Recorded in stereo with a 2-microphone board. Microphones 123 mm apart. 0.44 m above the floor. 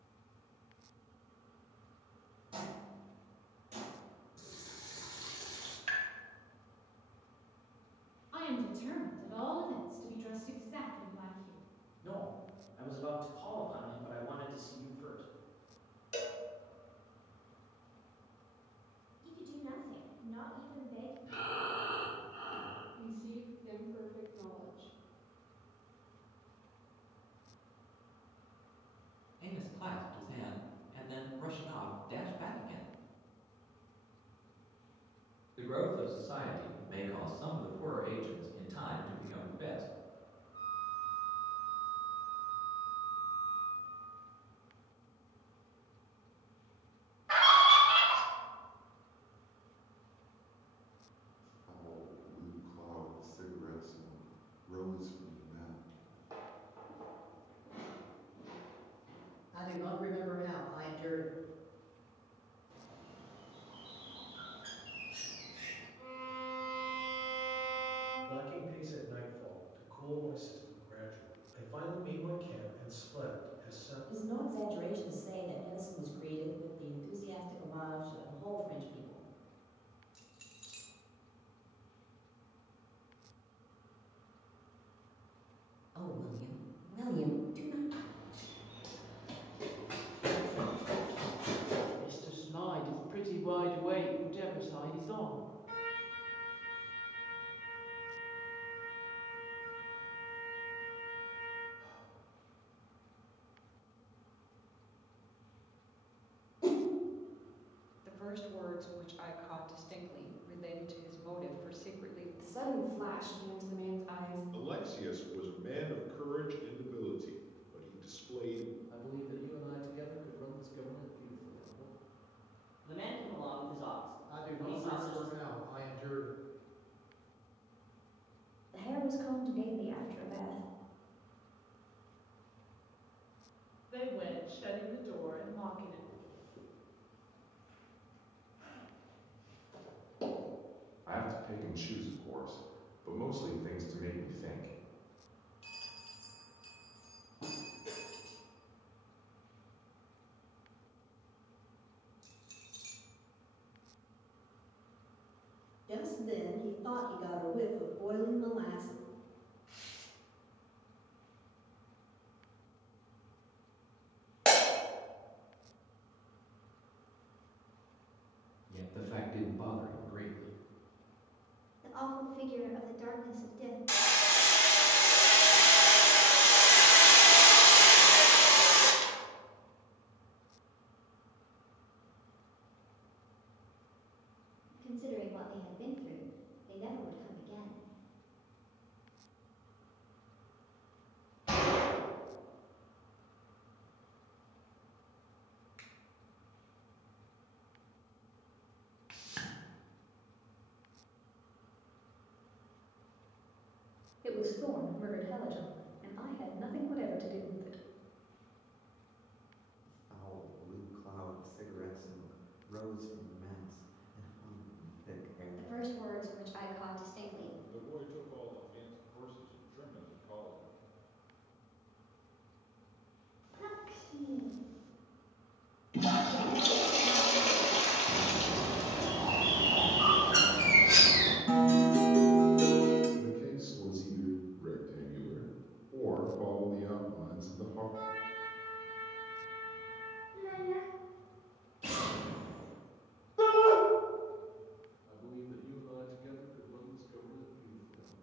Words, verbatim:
I am determined, at all events, to be dressed exactly like you. No, I was about to call upon him, but I wanted to see you first. You could do nothing, not even beg me. We seek imperfect knowledge. Amos clasped his hand, and then, rushing off, dashed back again. The growth of society may cause some of the poorer agents in time to become the best. Tall blue cloud of cigarette smoke rose from the map. I do not remember how I endured. Lacking pace at nightfall to cool my system gradually, I finally made my camp and slept as sound. It is no exaggeration to say that Edison was greeted with the enthusiastic homage of the whole French people. Oh, William, William, do not... Mister Slide is pretty wide awake whichever side he's on. The first words which I caught distinctly related to his motive for secretly... A sudden flash came into the man's eyes. Alexius was a man of courage and ability, but he displayed... I believe that you and I together could run this government beautifully, Uncle. The man came along with his ox. I do not remember how I endured it. The hair was combed daily after a bath. They went, shutting the door and locking it. I have to pick and choose, of course, but mostly things to make me think. Just then, he thought he got a whiff of boiling molasses. Yet the fact didn't bother him greatly. The awful figure of the darkness of death. Considering what they had been through, they never would come again. It was Thorn who murdered Hallijohn, and I had nothing whatever to do with it. A foul blue cloud of cigarette smoke rose from the mass and hung in the thick air. The first words which I caught distinctly. The boy took all the fancy courses in Germany at college. Taxi! The case was either rectangular or follow the outlines of the heart. Lala. I believe that you and I together could run this government beautifully, Uncle.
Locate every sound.
2.5 s footsteps: 45° right (ahead or behind), 0.7 m; by 4.0 s 75° right (ahead or behind), 1.4 m
4.4 s a running tap: 30° left (ahead or behind), 0.8 m
5.9 s tapping: 65° right (ahead or behind), 1.0 m
8.3 s a woman speaking: 20° left (ahead or behind), 1.9 m
12.0 s a man speaking: 20° left (ahead or behind), 0.8 m
16.1 s a cowbell: 85° left, 0.6 m
19.2 s a woman speaking: 45° right (ahead or behind), 1.1 m
21.3 s breathing: 30° left (ahead or behind), 1.0 m
23.0 s a woman speaking: 45° left (ahead or behind), 1.7 m
29.4 s a man speaking: 40° left (ahead or behind), 1.5 m
35.6 s a man speaking: 35° right (ahead or behind), 1.2 m
40.5 s a flute: 35° left (ahead or behind), 0.6 m
47.3 s a scream: 5° right (ahead or behind), 1.5 m
51.4 s a man speaking: 25° left (ahead or behind), 1.3 m
55.9 s footsteps: 35° right (ahead or behind), 1.2 m; by 59.4 s 45° left (ahead or behind), 1.5 m
59.5 s a man speaking: 30° left (ahead or behind), 2.0 m
62.7 s a bird: 50° right (ahead or behind), 0.9 m
66.0 s a violin: 10° left (ahead or behind), 1.6 m
68.3 s a man speaking: 50° right (ahead or behind), 1.8 m
74.1 s a woman speaking: 55° right (ahead or behind), 1.6 m
80.2 s keys jangling: 5° right (ahead or behind), 0.7 m
86.0 s a woman speaking: 25° right (ahead or behind), 1.3 m
87.9 s running footsteps: 55° right (ahead or behind), 0.9 m; by 91.9 s 25° left (ahead or behind), 3 m
92.0 s a woman speaking: 15° left (ahead or behind), 0.8 m
95.7 s a trumpet: 85° left, 0.6 m
101.8 s whispering: centre (ahead or behind), 0.9 m
106.6 s a whoosh: 30° left (ahead or behind), 0.6 m
108.0 s a woman speaking: 5° right (ahead or behind), 0.8 m
112.4 s a woman speaking: 25° right (ahead or behind), 1.0 m
114.5 s a man speaking: 5° right (ahead or behind), 0.8 m
118.9 s a man speaking: 30° left (ahead or behind), 1.0 m
122.8 s a man speaking: 45° left (ahead or behind), 1.4 m
124.3 s a man speaking: 40° right (ahead or behind), 1.3 m
128.7 s a woman speaking: 5° right (ahead or behind), 1.5 m
133.9 s a woman speaking: 10° left (ahead or behind), 1.0 m
136.1 s a zipper: 35° left (ahead or behind), 1.4 m
141.1 s a man speaking: 30° right (ahead or behind), 1.0 m
145.6 s a bell: 50° left (ahead or behind), 0.9 m
152.2 s keys jangling: 35° right (ahead or behind), 0.5 m
155.9 s a woman speaking: 50° right (ahead or behind), 1.5 m
159.7 s tearing paper: centre (ahead or behind), 0.9 m
164.4 s breaking glass: 5° left (ahead or behind), 1.2 m
168.7 s a man speaking: 25° left (ahead or behind), 1.2 m
171.8 s a woman speaking: centre (ahead or behind), 1.0 m
173.9 s hammering: 20° left (ahead or behind), 0.6 m
179.0 s a ringtone: 60° left (ahead or behind), 0.8 m
184.7 s a woman speaking: 25° right (ahead or behind), 0.8 m
191.5 s a gunshot: 40° left (ahead or behind), 1.5 m
195.8 s a finger snap: 20° right (ahead or behind), 0.8 m
199.1 s a whoosh: 10° right (ahead or behind), 0.7 m
204.2 s a woman speaking: 15° right (ahead or behind), 0.8 m
209.8 s a man speaking: 10° left (ahead or behind), 1.0 m
215.6 s a woman speaking: 5° left (ahead or behind), 1.6 m
217.6 s a man speaking: 55° left (ahead or behind), 1.7 m
223.4 s a child speaking: 60° right (ahead or behind), 1.2 m
225.9 s a toilet flushing: 65° left (ahead or behind), 0.6 m
228.1 s a bird: 30° right (ahead or behind), 0.6 m
231.5 s a guitar: 15° right (ahead or behind), 0.8 m
233.2 s a man speaking: 10° right (ahead or behind), 1.1 m
237.9 s a trumpet: 30° right (ahead or behind), 0.8 m
240.3 s a child speaking: 20° right (ahead or behind), 1.0 m
241.8 s an explosion: 70° right (ahead or behind), 1.0 m
243.4 s a shout: 30° left (ahead or behind), 1.3 m
245.1 s a man speaking: 25° left (ahead or behind), 1.3 m